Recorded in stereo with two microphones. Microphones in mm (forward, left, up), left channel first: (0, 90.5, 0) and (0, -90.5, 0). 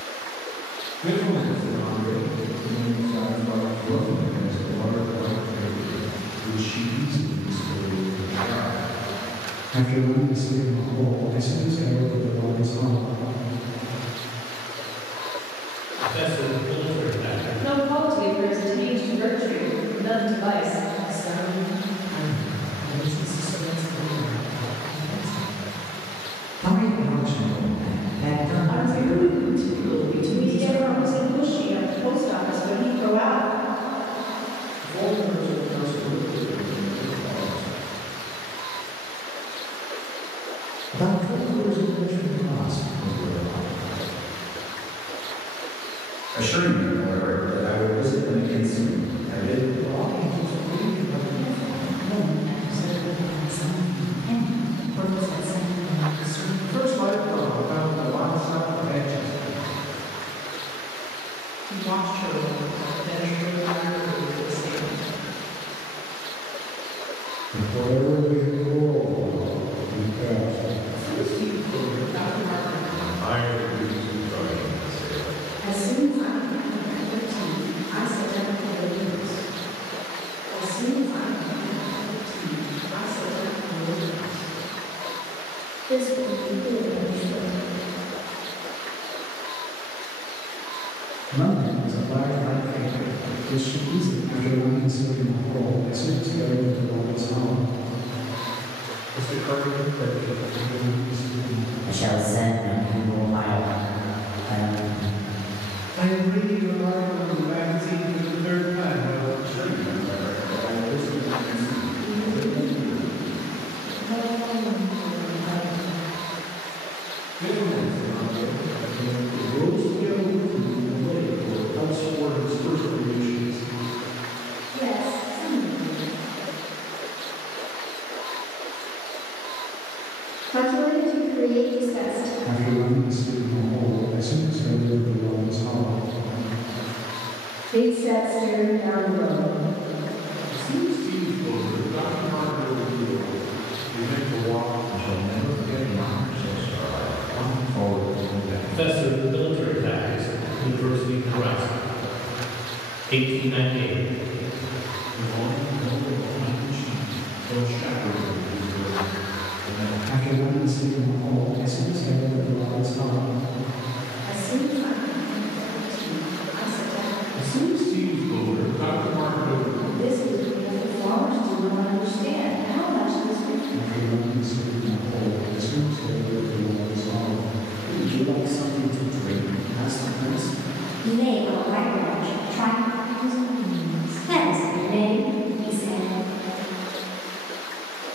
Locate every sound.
1.0 s a man speaking: 70° right (ahead or behind), 1.7 m; by 4.6 s 10° left (ahead or behind), 1.1 m
3.8 s a man speaking: 15° left (ahead or behind), 0.5 m
9.7 s a man speaking: 65° right (ahead or behind), 1.7 m
16.0 s a man speaking: 45° left (ahead or behind), 0.7 m
17.6 s a woman speaking: 20° right (ahead or behind), 0.9 m
21.1 s a man speaking: 35° left (ahead or behind), 1.2 m
26.6 s a man speaking: 45° right (ahead or behind), 1.7 m
28.7 s a woman speaking: 5° right (ahead or behind), 0.6 m
30.3 s a woman speaking: 50° left (ahead or behind), 1.3 m
34.8 s a man speaking: 60° right (ahead or behind), 0.9 m
40.9 s a man speaking: 15° left (ahead or behind), 0.6 m
46.3 s a man speaking: 5° right (ahead or behind), 1.5 m
49.7 s a man speaking: 45° left (ahead or behind), 1.1 m
51.4 s a woman speaking: 25° left (ahead or behind), 0.6 m
56.6 s a man speaking: 15° right (ahead or behind), 0.7 m
61.7 s a woman speaking: 5° right (ahead or behind), 0.5 m
67.5 s a man speaking: 45° right (ahead or behind), 0.7 m
70.9 s a man speaking: 25° right (ahead or behind), 1.5 m
72.8 s a man speaking: 5° left (ahead or behind), 0.6 m
75.6 s a woman speaking: 10° right (ahead or behind), 0.7 m
80.5 s a woman speaking: 20° left (ahead or behind), 0.8 m
85.9 s a woman speaking: 25° right (ahead or behind), 0.7 m
91.3 s a man speaking: 70° right (ahead or behind), 1.7 m
94.3 s a man speaking: 50° left (ahead or behind), 0.7 m
99.1 s a man speaking: 15° right (ahead or behind), 1.2 m
100.5 s a man speaking: 50° right (ahead or behind), 1.6 m
101.9 s a man speaking: 35° right (ahead or behind), 0.9 m
106.0 s a man speaking: 45° right (ahead or behind), 0.7 m
109.4 s a man speaking: 40° right (ahead or behind), 1.7 m
112.0 s a woman speaking: 20° right (ahead or behind), 0.9 m
117.4 s a man speaking: 45° left (ahead or behind), 1.2 m
119.3 s a man speaking: 15° right (ahead or behind), 1.0 m
124.7 s a woman speaking: 35° right (ahead or behind), 1.1 m
130.5 s a woman speaking: 25° left (ahead or behind), 0.7 m
132.4 s a man speaking: 60° right (ahead or behind), 1.8 m
137.7 s a woman speaking: 50° right (ahead or behind), 1.7 m
140.5 s a man speaking: 10° right (ahead or behind), 0.9 m
144.9 s a man speaking: 5° left (ahead or behind), 1.1 m
148.7 s a man speaking: 5° right (ahead or behind), 0.8 m
155.1 s a man speaking: 50° right (ahead or behind), 0.7 m
160.1 s a man speaking: 45° right (ahead or behind), 1.0 m
164.2 s a woman speaking: 45° right (ahead or behind), 0.8 m
167.4 s a man speaking: 25° right (ahead or behind), 1.1 m
169.8 s a woman speaking: 40° right (ahead or behind), 1.3 m
173.7 s a man speaking: 20° right (ahead or behind), 0.7 m
177.9 s a man speaking: 50° right (ahead or behind), 0.6 m
181.0 s a woman speaking: 45° left (ahead or behind), 1.0 m
182.9 s a woman speaking: 20° left (ahead or behind), 1.3 m
184.3 s a woman speaking: 5° left (ahead or behind), 0.9 m